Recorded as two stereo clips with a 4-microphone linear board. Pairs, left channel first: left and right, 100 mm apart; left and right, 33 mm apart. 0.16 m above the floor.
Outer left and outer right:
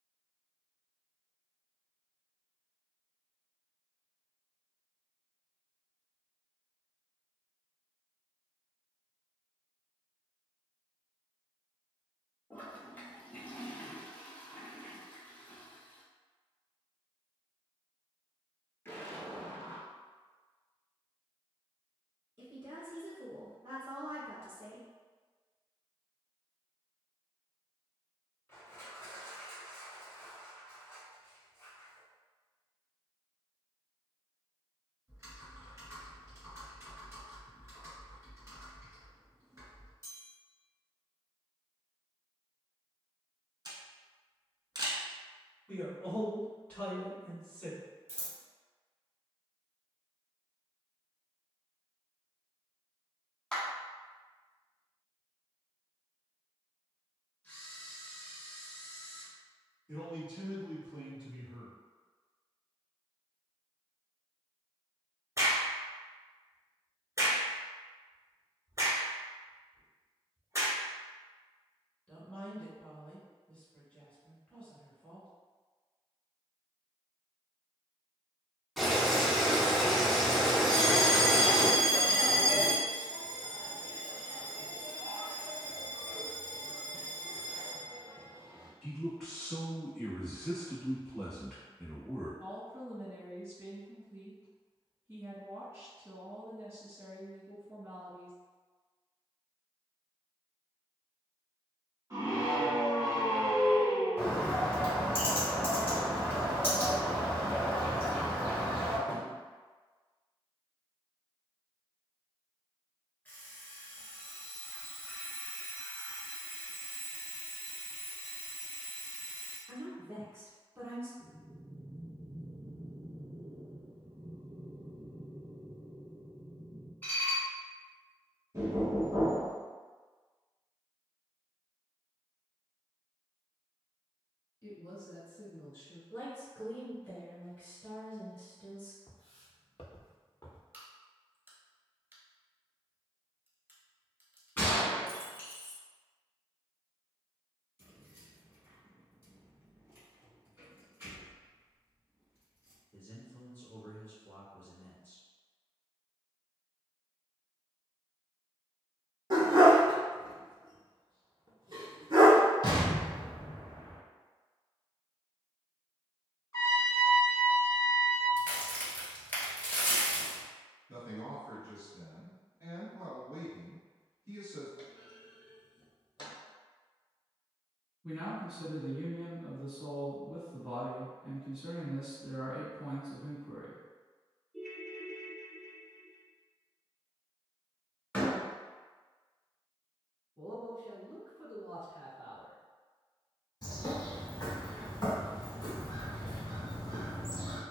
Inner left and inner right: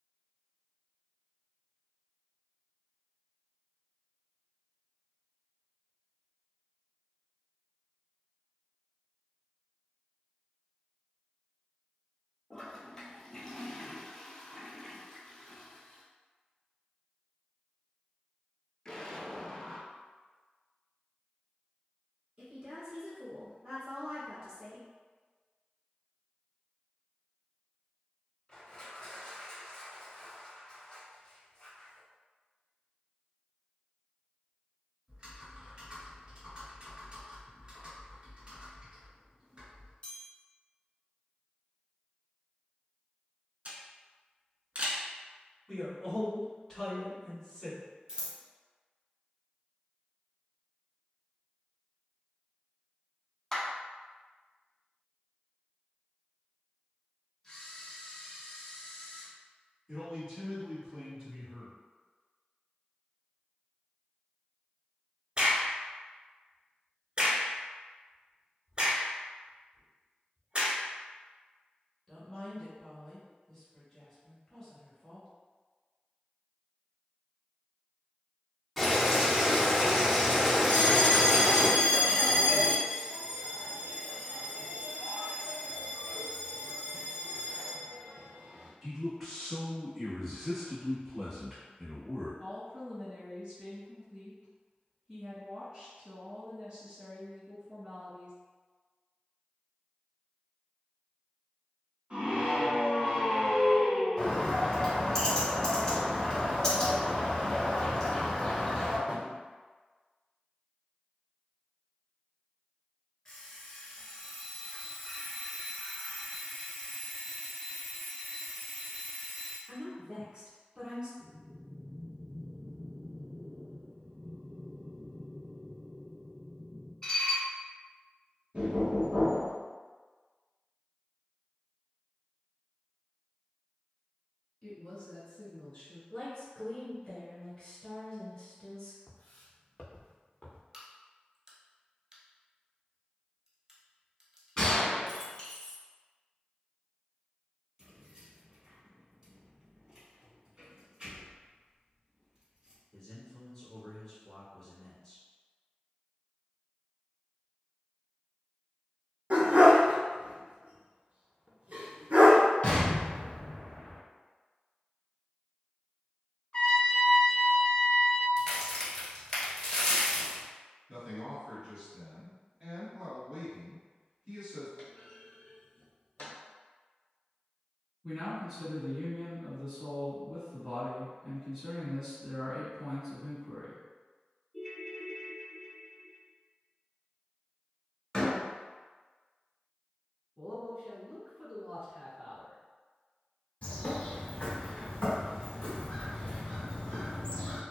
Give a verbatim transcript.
If he does, he's a fool. That's all I've got to say. We are all tired and sick. It only timidly claimed to be heard. Don't mind it, Polly, whispered Jasper. It wasn't her fault. He looked so irresistibly pleasant, in a word. All preliminaries being complete, he had watched till all the necessary legal formalities I'm not vexed, but I'm... It was that signal, sure. Lights gleamed there like stars in a still sky. His influence over his flock was immense. Nothing offered just then, and while waiting, he associated. We now consider the union of the soul with the body, and concerning this there are eight points of inquiry. Bobo shall look for the lost half hour.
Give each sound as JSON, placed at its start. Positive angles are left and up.
{"t": 12.5, "sound": "a toilet flushing", "side_deg": 20, "distance_m": 0.6}
{"t": 18.9, "sound": "an explosion", "side_deg": 25, "distance_m": 0.5}
{"t": 22.4, "sound": "a woman speaking", "side_deg": -25, "distance_m": 1.3}
{"t": 28.5, "sound": "crushing", "side_deg": 30, "distance_m": 1.3}
{"t": 35.1, "sound": "typing on a keyboard", "side_deg": -30, "distance_m": 1.5}
{"t": 40.0, "sound": "a chime", "side_deg": 30, "distance_m": 1.5}
{"t": 43.6, "sound": "a camera shutter", "side_deg": -45, "distance_m": 0.6}
{"t": 45.7, "sound": "a man speaking", "side_deg": 20, "distance_m": 1.7}
{"t": 48.1, "sound": "scissors", "side_deg": -25, "distance_m": 0.8}
{"t": 53.5, "sound": "a clap", "side_deg": 10, "distance_m": 0.8}
{"t": 57.4, "sound": "a camera shutter", "side_deg": 20, "distance_m": 1.1}
{"t": 59.9, "sound": "a man speaking", "side_deg": -10, "distance_m": 1.3}
{"t": 65.4, "sound": "a crack", "side_deg": -30, "distance_m": 1.2}
{"t": 72.1, "sound": "a woman speaking", "side_deg": 15, "distance_m": 1.1}
{"t": 78.8, "sound": "boiling", "side_deg": 0, "distance_m": 1.6}
{"t": 80.7, "sound": "a bell", "side_deg": 55, "distance_m": 0.7}
{"t": 82.9, "sound": "a bell", "side_deg": -60, "distance_m": 1.1}
{"t": 88.8, "sound": "a man speaking", "side_deg": 5, "distance_m": 1.0}
{"t": 92.4, "sound": "a woman speaking", "side_deg": -25, "distance_m": 2.0}
{"t": 102.1, "sound": "a scream", "side_deg": -35, "distance_m": 1.5}
{"t": 104.2, "sound": "a bird", "side_deg": 20, "distance_m": 0.9}
{"t": 109.1, "sound": "a thud", "side_deg": 50, "distance_m": 1.0}
{"t": 113.2, "sound": "an alarm clock", "side_deg": 20, "distance_m": 1.0}
{"t": 119.7, "sound": "a woman speaking", "side_deg": -25, "distance_m": 1.1}
{"t": 121.2, "sound": "breathing", "side_deg": -85, "distance_m": 0.8}
{"t": 127.0, "sound": "dishes clattering", "side_deg": 20, "distance_m": 0.9}
{"t": 128.5, "sound": "knocking", "side_deg": -35, "distance_m": 1.1}
{"t": 134.6, "sound": "a woman speaking", "side_deg": 35, "distance_m": 1.4}
{"t": 136.1, "sound": "a woman speaking", "side_deg": 25, "distance_m": 1.4}
{"t": 139.1, "sound": "footsteps", "side_deg": 65, "distance_m": 0.7}
{"t": 140.7, "sound": "a crack", "side_deg": -25, "distance_m": 0.7}
{"t": 144.6, "sound": "a gunshot", "side_deg": 20, "distance_m": 0.9}
{"t": 147.8, "sound": "keys jangling", "side_deg": -25, "distance_m": 1.5}
{"t": 152.9, "sound": "a man speaking", "side_deg": 20, "distance_m": 1.3}
{"t": 159.3, "sound": "a dog barking", "side_deg": -50, "distance_m": 0.6}
{"t": 162.6, "sound": "an explosion", "side_deg": 45, "distance_m": 1.3}
{"t": 166.5, "sound": "a trumpet", "side_deg": 40, "distance_m": 0.9}
{"t": 168.4, "sound": "a crack", "side_deg": 20, "distance_m": 1.0}
{"t": 170.9, "sound": "a man speaking", "side_deg": -25, "distance_m": 1.7}
{"t": 174.8, "sound": "a clunk", "side_deg": 50, "distance_m": 0.9}
{"t": 178.0, "sound": "a man speaking", "side_deg": -10, "distance_m": 1.2}
{"t": 184.5, "sound": "a ringtone", "side_deg": 0, "distance_m": 0.5}
{"t": 188.1, "sound": "a door slam", "side_deg": 15, "distance_m": 1.0}
{"t": 190.4, "sound": "a man speaking", "side_deg": -30, "distance_m": 1.3}
{"t": 193.6, "sound": "a bird", "side_deg": 45, "distance_m": 1.1}